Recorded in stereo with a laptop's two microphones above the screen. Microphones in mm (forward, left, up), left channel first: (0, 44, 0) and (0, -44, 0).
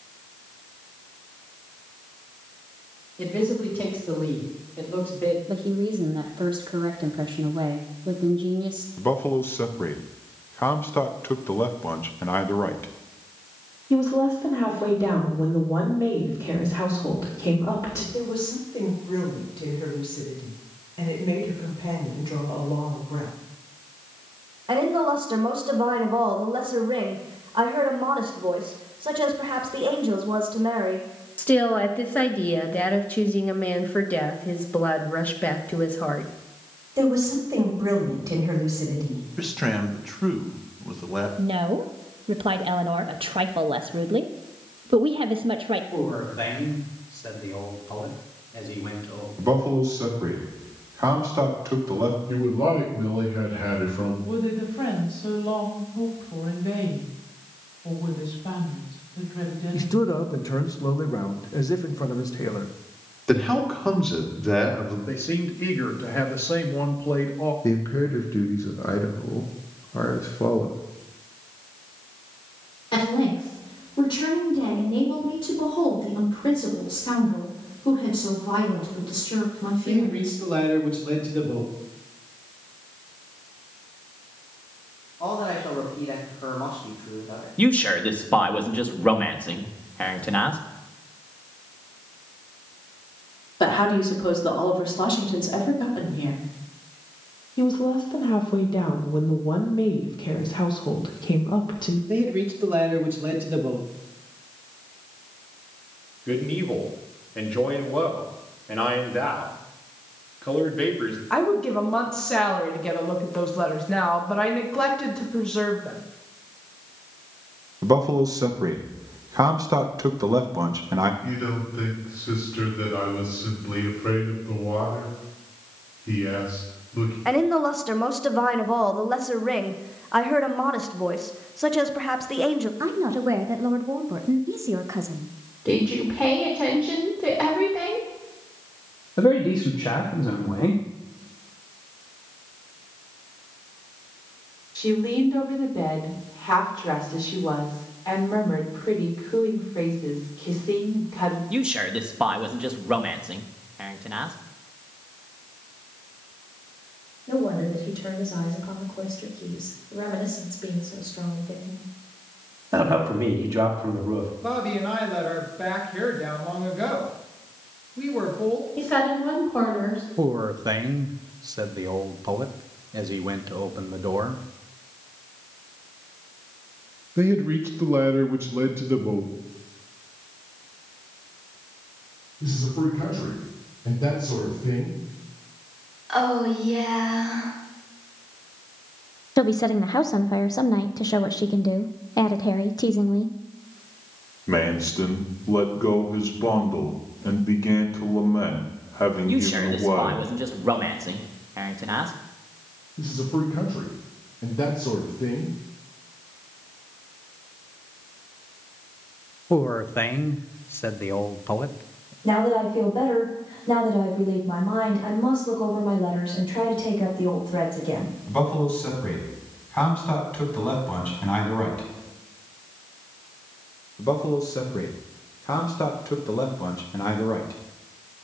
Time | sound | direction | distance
3.2 | a man speaking | 20° left (ahead or behind) | 3 m
5.5 | a woman speaking | 55° right (ahead or behind) | 0.9 m
9.0 | a man speaking | 25° left (ahead or behind) | 0.5 m
13.9 | a woman speaking | 45° left (ahead or behind) | 2.5 m
18.1 | a woman speaking | 80° left | 4.5 m
24.7 | a woman speaking | 60° right (ahead or behind) | 1.3 m
31.4 | a woman speaking | 20° left (ahead or behind) | 1.1 m
37.0 | a woman speaking | 40° right (ahead or behind) | 2.5 m
39.4 | a man speaking | centre (ahead or behind) | 0.9 m
41.4 | a woman speaking | 80° right | 0.6 m
45.9 | a man speaking | 40° left (ahead or behind) | 1.8 m
49.4 | a man speaking | 35° right (ahead or behind) | 1.6 m
52.3 | a man speaking | 80° left | 4.5 m
54.2 | a woman speaking | 80° left | 4 m
59.7 | a man speaking | 40° left (ahead or behind) | 1.0 m
63.3 | a man speaking | 5° left (ahead or behind) | 1.4 m
65.1 | a man speaking | 30° left (ahead or behind) | 1.5 m
67.6 | a man speaking | 35° left (ahead or behind) | 0.8 m
72.9 | a woman speaking | 70° left (ahead or behind) | 3.5 m
79.8 | a man speaking | 15° left (ahead or behind) | 2.5 m
85.2 | a man speaking | 65° left (ahead or behind) | 1.7 m
87.6 | a man speaking | 15° left (ahead or behind) | 1.2 m
93.6 | a woman speaking | 65° left (ahead or behind) | 2 m
97.6 | a woman speaking | 55° left (ahead or behind) | 0.9 m
102.1 | a man speaking | 25° right (ahead or behind) | 1.2 m
106.3 | a man speaking | 10° left (ahead or behind) | 1.1 m
111.3 | a woman speaking | 10° left (ahead or behind) | 0.9 m
117.8 | a man speaking | 40° right (ahead or behind) | 0.6 m
121.2 | a man speaking | 40° left (ahead or behind) | 3 m
127.2 | a woman speaking | centre (ahead or behind) | 0.6 m
132.8 | a woman speaking | 35° right (ahead or behind) | 0.7 m
135.7 | a woman speaking | 15° left (ahead or behind) | 2.5 m
139.2 | a man speaking | 50° left (ahead or behind) | 0.9 m
144.8 | a woman speaking | 55° left (ahead or behind) | 3.5 m
151.5 | a man speaking | 10° right (ahead or behind) | 0.9 m
157.3 | a woman speaking | 60° left (ahead or behind) | 3 m
162.7 | a man speaking | 35° right (ahead or behind) | 1.5 m
164.4 | a woman speaking | centre (ahead or behind) | 1.2 m
168.8 | a woman speaking | 25° left (ahead or behind) | 4 m
170.2 | a man speaking | 45° right (ahead or behind) | 0.6 m
177.2 | a man speaking | 25° right (ahead or behind) | 0.8 m
182.4 | a man speaking | 55° left (ahead or behind) | 3.5 m
186.1 | a woman speaking | 5° right (ahead or behind) | 2.5 m
189.4 | a woman speaking | 45° left (ahead or behind) | 0.5 m
194.5 | a man speaking | 40° left (ahead or behind) | 1.6 m
199.3 | a man speaking | 35° right (ahead or behind) | 0.9 m
203.0 | a man speaking | 50° left (ahead or behind) | 1.0 m
209.5 | a man speaking | 25° left (ahead or behind) | 0.6 m
212.2 | a woman speaking | 85° left | 4.5 m
218.3 | a man speaking | 20° left (ahead or behind) | 4.5 m
224.0 | a man speaking | 40° left (ahead or behind) | 0.8 m